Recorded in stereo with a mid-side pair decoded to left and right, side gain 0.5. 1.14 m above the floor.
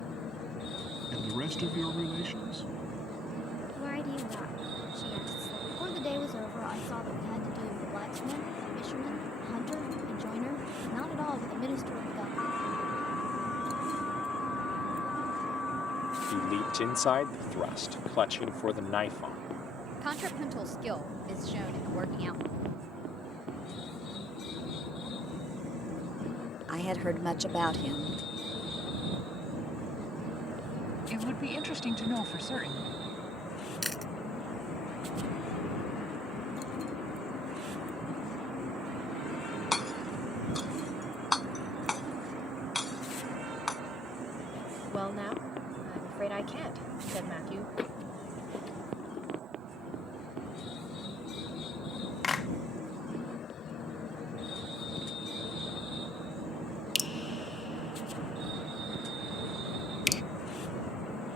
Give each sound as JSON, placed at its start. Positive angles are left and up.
{"t": 1.1, "sound": "a man speaking", "azimuth_deg": -5}
{"t": 3.8, "sound": "a woman speaking", "azimuth_deg": 25}
{"t": 5.7, "sound": "a woman speaking", "azimuth_deg": 25}
{"t": 12.4, "sound": "an alarm", "azimuth_deg": 25}
{"t": 16.3, "sound": "a man speaking", "azimuth_deg": 60}
{"t": 20.0, "sound": "a woman speaking", "azimuth_deg": -30}
{"t": 26.7, "sound": "a woman speaking", "azimuth_deg": -5}
{"t": 31.1, "sound": "a woman speaking", "azimuth_deg": 15}
{"t": 33.8, "sound": "chewing", "azimuth_deg": 5}
{"t": 39.7, "sound": "hammering", "azimuth_deg": 15}
{"t": 44.9, "sound": "a woman speaking", "azimuth_deg": -5}
{"t": 47.8, "sound": "footsteps", "azimuth_deg": 30}
{"t": 52.2, "sound": "a clap", "azimuth_deg": 30}
{"t": 57.0, "sound": "dripping", "azimuth_deg": 20}